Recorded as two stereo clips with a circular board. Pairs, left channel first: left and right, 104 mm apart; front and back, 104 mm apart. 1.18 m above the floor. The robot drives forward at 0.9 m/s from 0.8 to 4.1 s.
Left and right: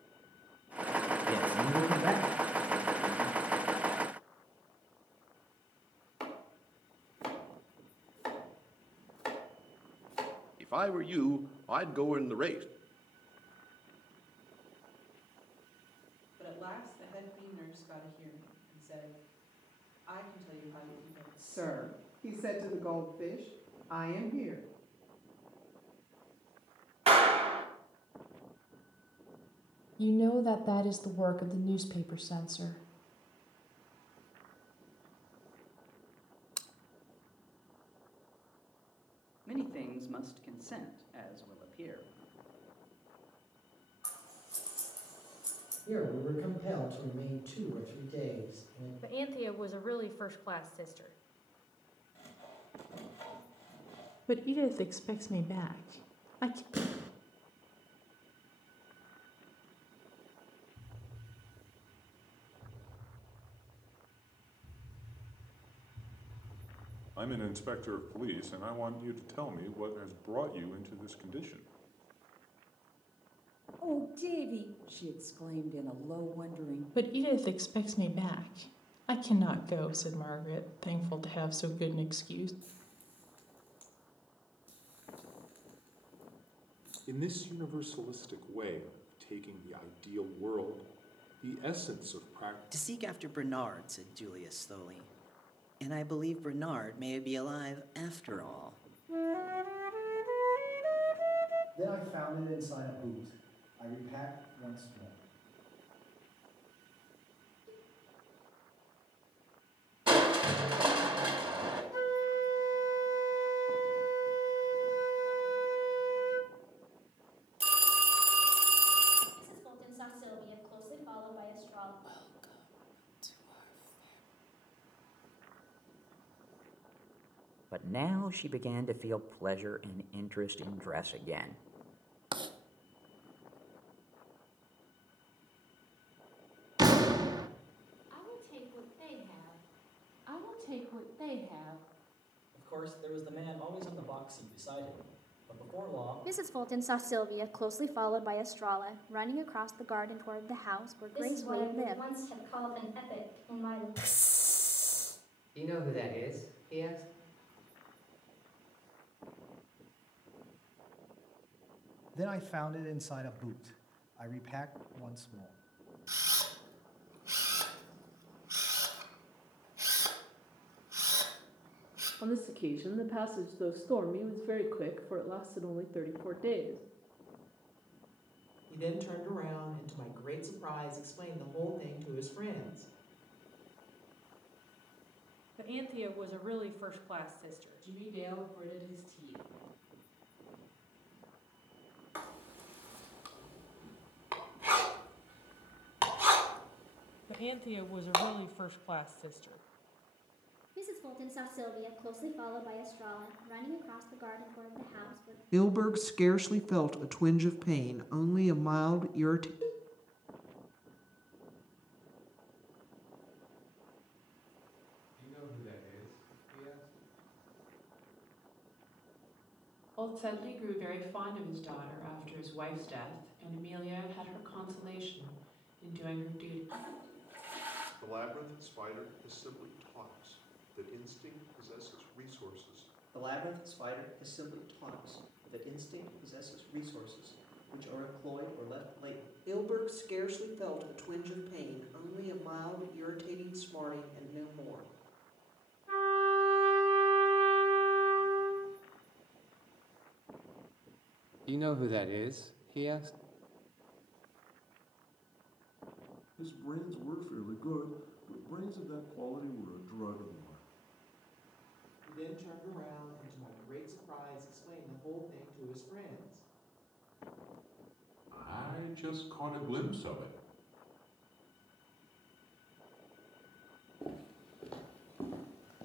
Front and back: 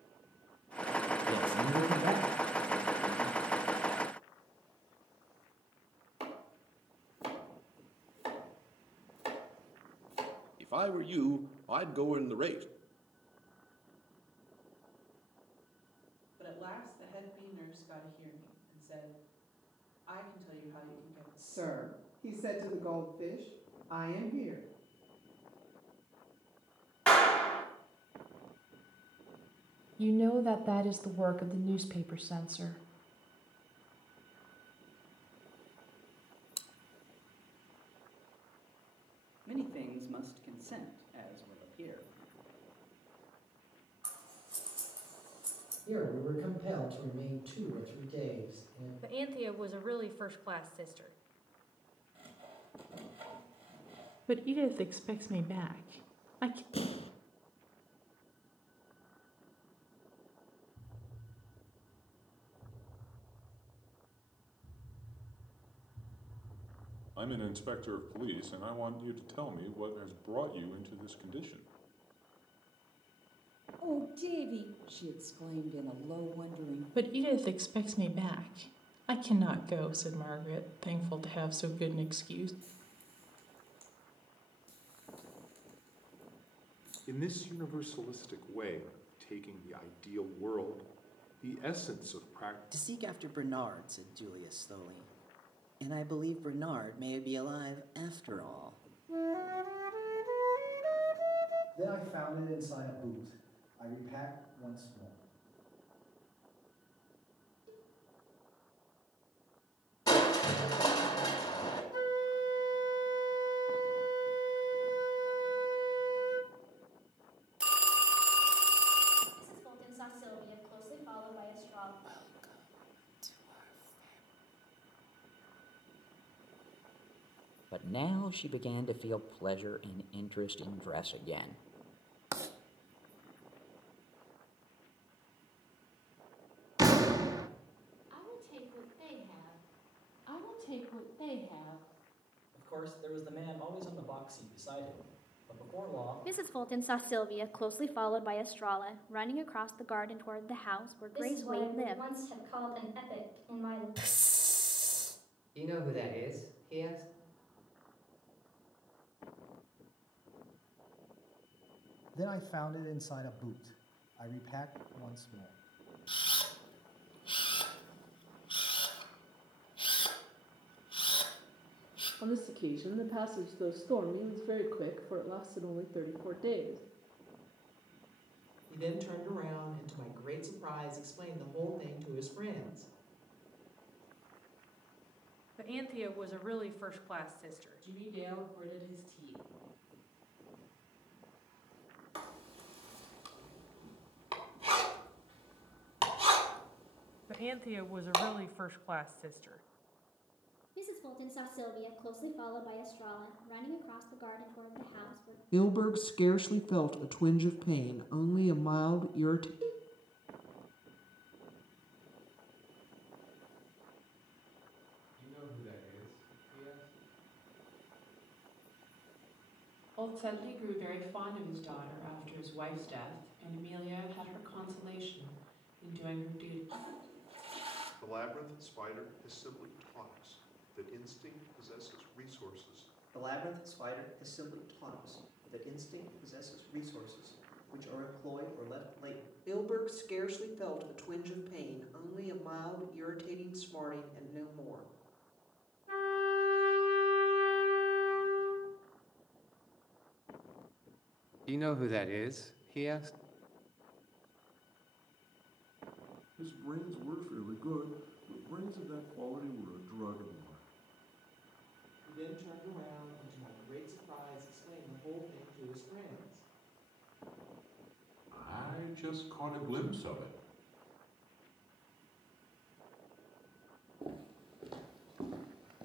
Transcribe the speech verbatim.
If I were you, I'd go in the rate. But at last the head bee nurse got a hearing and said, I can tell you how you keep it. Sir, he said to the goldfish, I am here. You know that that is the work of the newspaper censor. Many things must consent, as will appear. Here we were compelled to remain two or three days. And but Anthea was a really first-class sister. But Edith expects me back. I can't... I'm an inspector of police, and I want you to tell me what has brought you into this condition. Oh, Davy, she exclaimed in a low, wondering. But Edith expects me back. I cannot go, said Margaret, thankful to have so good an excuse. In this universalistic way of taking the ideal world, the essence of practice... To seek after Bernard, said Julia slowly. And I believe Bernard may be alive after all. Then I found it inside a boot. I repacked once more. Missus Fulton saw Sylvia, closely followed by a straw. But now she began to feel pleasure and interest in dress again. I will take what they have. I will take what they have. Of course, there was the man always on the box seat beside him. But before long... Missus Fulton saw Sylvia, closely followed by Estralla, running across the garden toward the house where Grace Wade lived. Once have called an epic in my... Do you know who that is? He asked. Then I found it inside a boot. I repacked once more. On this occasion, the passage, though stormy, was very quick, for it lasted only thirty-four days. He then turned around and, to my great surprise, explained the whole thing to his friends. But Anthea was a really first-class sister. Jimmy Gale reported his tea. But Anthea was a really first-class sister. Missus Fulton saw Sylvia, closely followed by Estralla, running across the garden toward the house where... Milburgh scarcely felt a twinge of pain, only a mild irritation. You know who that is? Yes. Old Sedley grew very fond of his daughter after his wife's death, and Amelia had her consolation in doing her duty. The labyrinth spider is simply taught us that instinct possesses resources. The labyrinth spider has simply taught us that instinct possesses resources which are employed or left latent. Milburgh scarcely felt a twinge of pain, only a mild, irritating smarting and no more. Do you know who that is? He asked. His brains were fairly good, but brains of that quality were a drug of mine. He then turned around and, to my great surprise, explained the whole thing to his friends. I just caught a glimpse of it.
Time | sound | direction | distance
1.3 | a man speaking | 155° right | 0.8 m
6.2 | chopping | 175° left | 3.5 m
10.6 | a man speaking | 170° right | 0.8 m
16.4 | a woman speaking | 160° right | 4.5 m
21.4 | a woman speaking | 165° right | 2.0 m
27.1 | a clap | 80° right | 2.5 m
30.0 | a woman speaking | 110° left | 0.7 m
36.6 | chewing | 10° left | 0.5 m
39.5 | a man speaking | 170° right | 1.7 m
44.0 | scissors | 145° left | 6 m
45.9 | a man speaking | 155° left | 4 m
49.0 | a woman speaking | 145° left | 1.1 m
52.1 | sawing | 150° left | 3.5 m
54.3 | a woman speaking | 120° left | 0.5 m
56.7 | an explosion | 25° right | 1.2 m
60.8 | an explosion | 115° right | 3 m
67.2 | a man speaking | 150° right | 1.2 m
73.8 | a woman speaking | 155° right | 1.5 m
77.0 | a woman speaking | 140° left | 1.0 m
82.6 | frying | 160° right | 3.5 m
87.1 | a man speaking | 75° right | 1.4 m
92.7 | a man speaking | straight behind | 0.8 m
99.1 | a flute | 145° right | 0.6 m
101.8 | a man speaking | 140° right | 4 m
107.7 | a cowbell | 145° right | 3.5 m
110.1 | crushing | 50° right | 3 m
111.9 | a flute | 140° right | 1.4 m
117.6 | a phone ringing | 100° right | 1.6 m
119.3 | a woman speaking | 120° right | 5 m
122.0 | whispering | 130° left | 1.1 m
127.7 | a man speaking | 25° right | 0.6 m
132.3 | writing | 120° right | 0.9 m
136.8 | an explosion | 135° right | 0.9 m
138.1 | a woman speaking | 165° left | 4 m
140.3 | a woman speaking | 45° right | 2 m
142.5 | a man speaking | 130° right | 5 m
146.2 | a woman speaking | 65° right | 0.6 m
151.1 | a woman speaking | 160° left | 6.5 m
154.0 | a hiss | 150° left | 1.7 m
155.6 | a man speaking | 175° left | 5.5 m
162.2 | a man speaking | 5° right | 0.8 m
166.1 | a camera shutter | 30° right | 2.5 m
172.2 | a woman speaking | 155° right | 0.9 m
178.7 | a woman speaking | 160° left | 3.5 m
185.6 | a woman speaking | 95° right | 1.6 m
187.8 | a woman speaking | 150° left | 6.5 m
192.2 | writing | 160° right | 2 m
197.3 | a woman speaking | 110° left | 0.7 m
200.8 | a woman speaking | 40° right | 3 m
205.5 | a woman speaking | straight ahead | 0.7 m
209.6 | a cowbell | 160° left | 3 m
215.2 | a man speaking | 175° left | 7.5 m
220.0 | a woman speaking | 170° right | 5.5 m
226.7 | a toilet flushing | 160° right | 1.6 m
228.0 | a man speaking | 95° right | 4 m
233.1 | a man speaking | 125° right | 3.5 m
239.5 | a woman speaking | 100° right | 4 m
245.9 | a trumpet | 165° left | 6 m
251.5 | a man speaking | 85° right | 0.6 m
256.4 | a man speaking | 135° left | 2.5 m
262.1 | a woman speaking | 175° left | 3.5 m
268.3 | a man speaking | 135° right | 3 m
274.0 | footsteps | 170° right | 1.9 m